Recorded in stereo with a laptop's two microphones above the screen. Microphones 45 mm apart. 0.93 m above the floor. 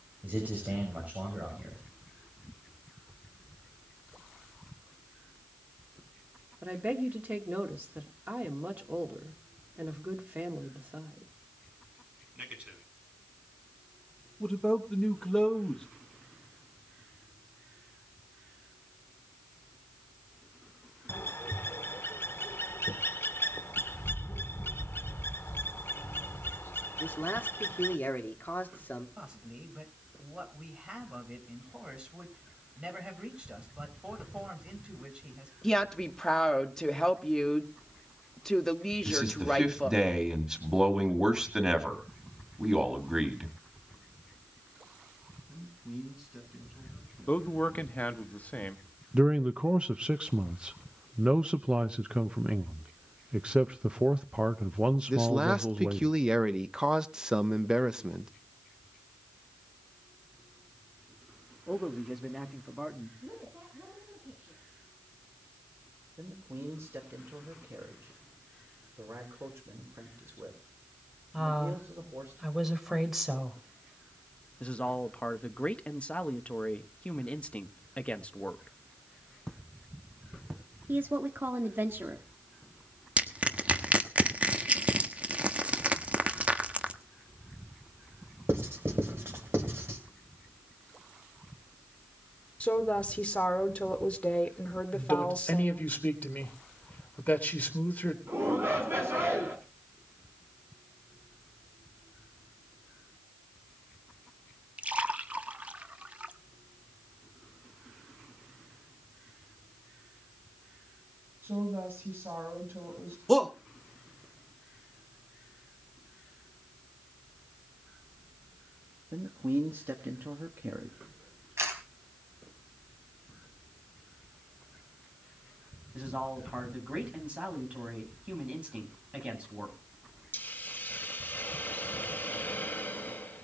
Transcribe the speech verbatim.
Is it to stand much longer on the earth? But I beg you to take notice that I am much older, and of good family beside. Negative. What about the new clothes? This last peculiarity caused some... Possibly, but what we have of it in Horus would never have reached us, but for the forms into which he has... He ought to be proud to help you to the leisure to write books. This is the fifth day, and it's blowing worse than ever. We all agreed. Though the work in hand was the same, during the course of six months, no supplies had come from England, except the fourth part of one small This last peculiarity weight. caused some embarrassment. Ogilvy has been acting for Barton. Look at that little picture. Then the Queen stepped into her carriage. The rag coachman cranked his whip. Uh, I was afraid so. This is all part of the great and salutary human instinct against work. He is what we call an adventurer. So thus he sorrowed till it was day, and heard the fowls sing. Don't any of you speak to me, but that she smoothed her... So thus he sorrowed till it was... Oh! Then the Queen stepped into her carriage. This is all part of the great and salutary human instinct against work.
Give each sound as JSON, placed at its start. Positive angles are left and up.
{"t": 0.2, "sound": "a man speaking", "side_deg": -35, "distance_m": 6.0}
{"t": 6.6, "sound": "a woman speaking", "side_deg": -45, "distance_m": 1.9}
{"t": 12.3, "sound": "a man speaking", "side_deg": -30, "distance_m": 9.0}
{"t": 14.4, "sound": "a man speaking", "side_deg": 0, "distance_m": 1.0}
{"t": 21.1, "sound": "a bird", "side_deg": 60, "distance_m": 1.2}
{"t": 27.0, "sound": "a man speaking", "side_deg": 45, "distance_m": 2.0}
{"t": 29.2, "sound": "a man speaking", "side_deg": -20, "distance_m": 5.0}
{"t": 35.6, "sound": "a woman speaking", "side_deg": 15, "distance_m": 1.7}
{"t": 39.0, "sound": "a man speaking", "side_deg": -20, "distance_m": 2.5}
{"t": 45.5, "sound": "a man speaking", "side_deg": -10, "distance_m": 7.5}
{"t": 47.3, "sound": "a man speaking", "side_deg": 35, "distance_m": 1.0}
{"t": 49.1, "sound": "a man speaking", "side_deg": -20, "distance_m": 0.5}
{"t": 55.1, "sound": "a man speaking", "side_deg": -15, "distance_m": 0.7}
{"t": 61.7, "sound": "a man speaking", "side_deg": 0, "distance_m": 1.8}
{"t": 63.2, "sound": "a woman speaking", "side_deg": -40, "distance_m": 8.5}
{"t": 66.2, "sound": "a man speaking", "side_deg": -75, "distance_m": 4.0}
{"t": 71.3, "sound": "a woman speaking", "side_deg": -5, "distance_m": 3.5}
{"t": 74.6, "sound": "a woman speaking", "side_deg": 30, "distance_m": 1.3}
{"t": 79.5, "sound": "footsteps", "side_deg": 10, "distance_m": 2.0}
{"t": 80.9, "sound": "a woman speaking", "side_deg": -50, "distance_m": 1.8}
{"t": 83.2, "sound": "crushing", "side_deg": -30, "distance_m": 1.3}
{"t": 88.5, "sound": "writing", "side_deg": -70, "distance_m": 2.5}
{"t": 92.6, "sound": "a woman speaking", "side_deg": 30, "distance_m": 2.5}
{"t": 94.9, "sound": "a man speaking", "side_deg": 40, "distance_m": 3.0}
{"t": 98.3, "sound": "a shout", "side_deg": -55, "distance_m": 9.0}
{"t": 104.8, "sound": "a splash", "side_deg": -30, "distance_m": 0.8}
{"t": 111.4, "sound": "a woman speaking", "side_deg": -50, "distance_m": 5.0}
{"t": 113.3, "sound": "a shout", "side_deg": 5, "distance_m": 0.8}
{"t": 119.1, "sound": "a man speaking", "side_deg": -50, "distance_m": 1.6}
{"t": 121.6, "sound": "a camera shutter", "side_deg": -75, "distance_m": 4.0}
{"t": 125.9, "sound": "a woman speaking", "side_deg": -25, "distance_m": 8.0}
{"t": 130.3, "sound": "a hiss", "side_deg": 45, "distance_m": 1.0}